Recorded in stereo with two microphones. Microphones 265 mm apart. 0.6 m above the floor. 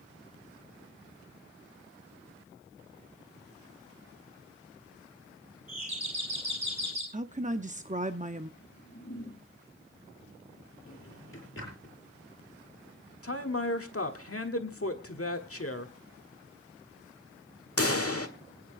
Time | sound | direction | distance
5.7 | a doorbell | 50° left (ahead or behind) | 7.5 m
7.1 | a woman speaking | 30° right (ahead or behind) | 0.7 m
8.6 | a whoosh | 40° left (ahead or behind) | 9.5 m
10.9 | a drawer | 50° left (ahead or behind) | 6.5 m
13.2 | a man speaking | 55° left (ahead or behind) | 1.5 m
17.8 | a pop | 60° left (ahead or behind) | 1.5 m